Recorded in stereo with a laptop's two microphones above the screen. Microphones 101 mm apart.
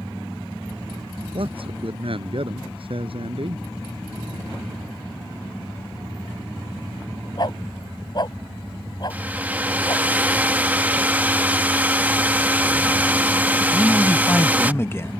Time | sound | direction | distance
1.3 | a man speaking | 65° right (ahead or behind) | ?
7.4 | a dog barking | 45° left (ahead or behind) | ?
9.1 | a hair dryer | 15° right (ahead or behind) | ?
13.7 | a man speaking | 25° left (ahead or behind) | ?